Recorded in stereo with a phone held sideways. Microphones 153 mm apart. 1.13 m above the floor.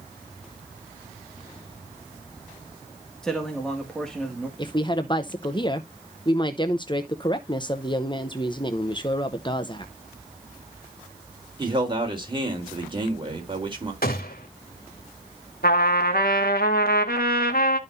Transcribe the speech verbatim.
Settling along a portion of the north. If we had a bicycle here, we might demonstrate the correctness of the young man's reasoning, Monsieur Robert Darzac. He held out his hand to the gangway by which my...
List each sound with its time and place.
3.2 s a man speaking: 5° left (ahead or behind), 1.9 m
4.6 s a woman speaking: 30° left (ahead or behind), 0.7 m
11.6 s a man speaking: 30° right (ahead or behind), 4 m
14.0 s a gunshot: 80° left, 2.5 m
15.6 s a trumpet: 85° left, 1.6 m